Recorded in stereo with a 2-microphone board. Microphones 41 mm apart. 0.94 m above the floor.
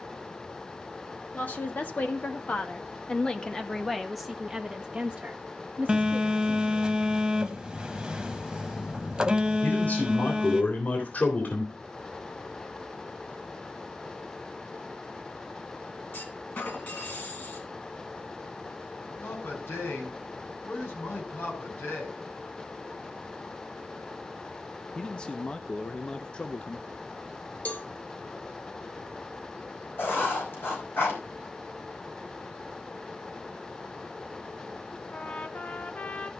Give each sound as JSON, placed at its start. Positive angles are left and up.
{"t": 1.3, "sound": "a woman speaking", "side_deg": 50, "distance_m": 1.9}
{"t": 5.9, "sound": "a phone buzzing", "side_deg": -20, "distance_m": 0.9}
{"t": 9.6, "sound": "a man speaking", "side_deg": 45, "distance_m": 3.5}
{"t": 16.1, "sound": "a clunk", "side_deg": 55, "distance_m": 3.0}
{"t": 19.2, "sound": "a man speaking", "side_deg": 85, "distance_m": 5.0}
{"t": 24.9, "sound": "a man speaking", "side_deg": 25, "distance_m": 0.7}
{"t": 27.6, "sound": "a cowbell", "side_deg": 35, "distance_m": 1.1}
{"t": 30.0, "sound": "writing", "side_deg": 70, "distance_m": 5.0}
{"t": 35.1, "sound": "a trumpet", "side_deg": 45, "distance_m": 1.0}